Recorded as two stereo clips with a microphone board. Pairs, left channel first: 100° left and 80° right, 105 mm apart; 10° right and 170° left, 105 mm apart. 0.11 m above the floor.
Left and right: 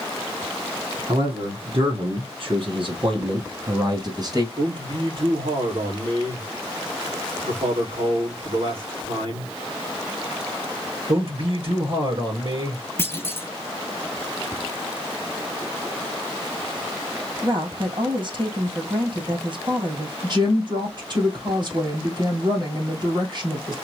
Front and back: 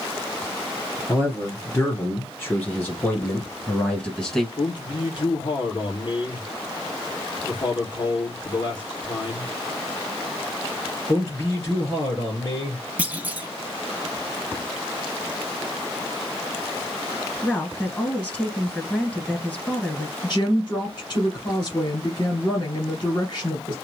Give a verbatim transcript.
However, Durham, choosing his appointment, arrived at the stake. Don't be too hard on me, the father called for the last time. Don't be too hard on me. Ralph had always taken for granted that his father would... Jim dropped to the causeway and began running in the direction of the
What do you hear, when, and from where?
1.1 s a man speaking: 75° right, 3 m; by 4.5 s 95° right, 1.7 m
4.6 s a man speaking: 50° right, 4.5 m
11.1 s a man speaking: 70° right, 4 m
13.0 s a clunk: 115° left, 0.7 m
17.4 s a woman speaking: 85° right, 1.9 m
20.2 s a woman speaking: 50° right, 2.5 m